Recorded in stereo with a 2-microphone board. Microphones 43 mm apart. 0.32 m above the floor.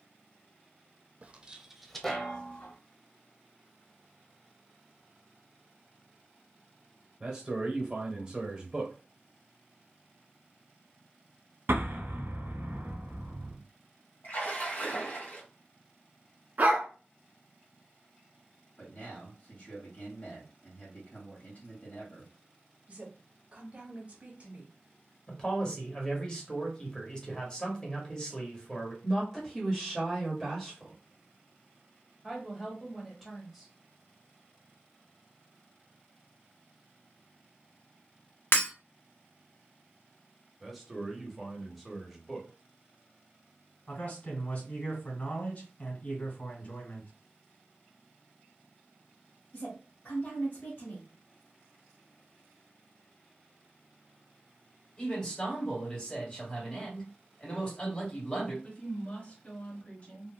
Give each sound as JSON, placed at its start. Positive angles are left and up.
{"t": 1.2, "sound": "footsteps", "side_deg": -35, "distance_m": 0.5}
{"t": 7.2, "sound": "a man speaking", "side_deg": -15, "distance_m": 0.9}
{"t": 11.7, "sound": "an explosion", "side_deg": -75, "distance_m": 0.8}
{"t": 14.2, "sound": "a splash", "side_deg": 60, "distance_m": 2.0}
{"t": 16.6, "sound": "a dog barking", "side_deg": -45, "distance_m": 1.0}
{"t": 18.8, "sound": "a man speaking", "side_deg": 35, "distance_m": 1.9}
{"t": 22.9, "sound": "a woman speaking", "side_deg": -35, "distance_m": 1.2}
{"t": 25.3, "sound": "a man speaking", "side_deg": 25, "distance_m": 1.0}
{"t": 29.0, "sound": "a woman speaking", "side_deg": 10, "distance_m": 1.3}
{"t": 32.2, "sound": "a woman speaking", "side_deg": 5, "distance_m": 1.5}
{"t": 38.5, "sound": "breaking glass", "side_deg": 75, "distance_m": 1.6}
{"t": 40.6, "sound": "a man speaking", "side_deg": 0, "distance_m": 1.0}
{"t": 43.9, "sound": "a man speaking", "side_deg": 50, "distance_m": 2.0}
{"t": 49.5, "sound": "a woman speaking", "side_deg": 50, "distance_m": 1.5}
{"t": 55.0, "sound": "a man speaking", "side_deg": 25, "distance_m": 1.7}
{"t": 58.6, "sound": "a woman speaking", "side_deg": 35, "distance_m": 2.0}